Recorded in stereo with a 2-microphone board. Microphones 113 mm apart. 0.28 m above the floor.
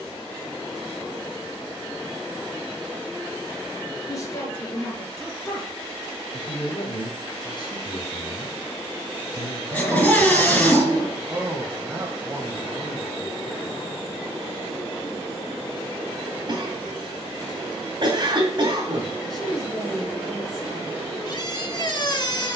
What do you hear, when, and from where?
4.1 s a woman speaking: 30° left (ahead or behind), 3.5 m; by 5.7 s centre (ahead or behind), 3.5 m
6.3 s a man speaking: 45° left (ahead or behind), 1.3 m
9.7 s a scream: 15° left (ahead or behind), 4.5 m
11.3 s a man speaking: 25° right (ahead or behind), 1.1 m
16.5 s a cough: 45° right (ahead or behind), 2.0 m
19.3 s a woman speaking: 35° right (ahead or behind), 4 m
21.3 s a squeak: 40° left (ahead or behind), 0.7 m